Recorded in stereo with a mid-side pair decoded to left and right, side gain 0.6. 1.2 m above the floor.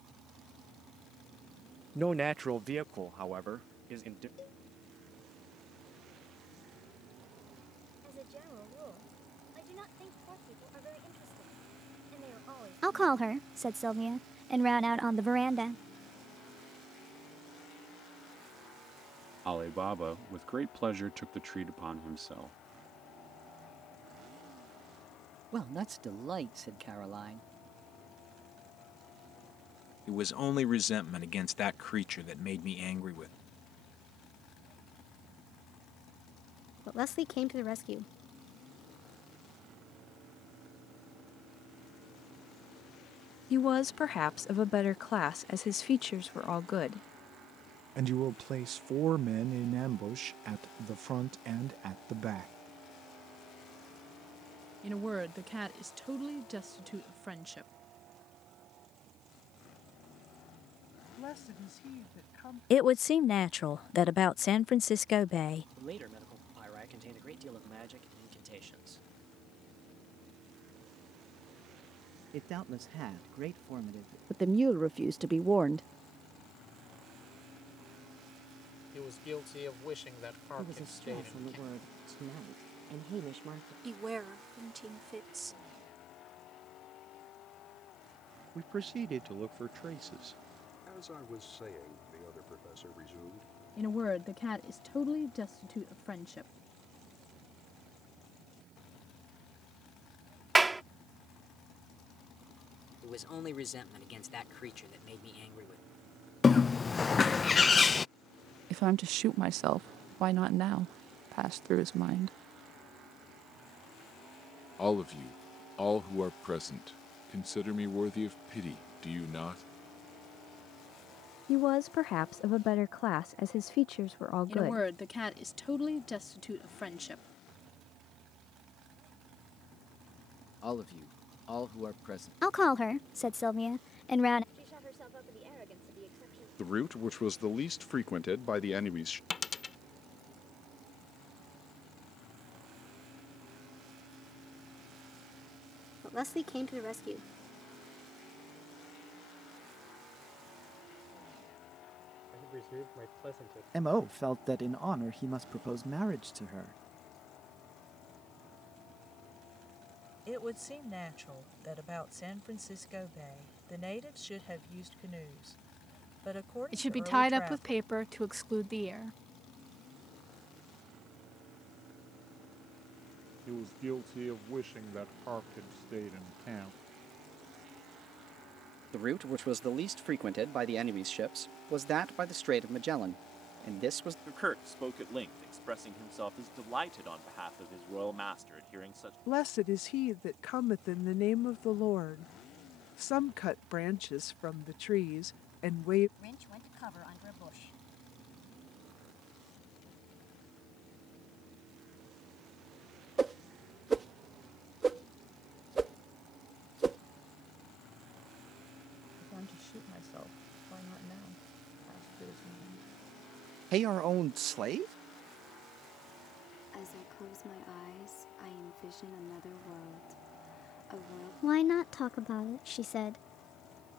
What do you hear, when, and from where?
1.9 s a man speaking: 10° right; by 4.3 s 60° right
4.4 s a cowbell: 40° left
8.0 s a woman speaking: 40° right
12.8 s a woman speaking: 20° right
19.4 s a man speaking: 35° right
25.5 s a man speaking: 40° right
30.1 s a man speaking: 55° left
36.9 s a woman speaking: 60° left
43.5 s a woman speaking: 45° left
48.0 s a man speaking: 55° right
54.8 s a woman speaking: 20° right
61.2 s a woman speaking: 55° left
62.7 s a woman speaking: 45° left
65.8 s a man speaking: 40° right
72.3 s a man speaking: 65° right
74.3 s a woman speaking: 20° right
78.9 s a man speaking: 30° left
80.6 s a woman speaking: 50° right
83.8 s a woman speaking: 25° right
88.5 s a man speaking: 40° right
90.9 s a man speaking: 20° left
93.8 s a woman speaking: 25° left
100.5 s a clap: 15° right
103.0 s a man speaking: 40° left
106.4 s a bird: 25° left
108.7 s a woman speaking: 65° right
114.8 s a man speaking: 20° left
121.5 s a woman speaking: 65° left
124.5 s a woman speaking: 20° left
130.6 s a man speaking: 30° left
132.4 s a woman speaking: 15° left
134.5 s a woman speaking: 25° right
136.6 s a man speaking: 30° left
139.3 s a dropped coin: 30° left
146.0 s a woman speaking: straight ahead
152.3 s a man speaking: 5° left
153.7 s a man speaking: 15° right
160.3 s a woman speaking: straight ahead
166.7 s a woman speaking: 10° right
173.5 s a man speaking: 35° right
178.9 s a man speaking: 50° right
184.3 s a man speaking: 15° right
189.3 s a woman speaking: 70° left
196.2 s a woman speaking: 70° left
203.2 s a whoosh: 30° right
209.2 s a woman speaking: 5° left
213.7 s a man speaking: 55° right
216.7 s a woman speaking: 40° left
221.4 s a woman speaking: 50° left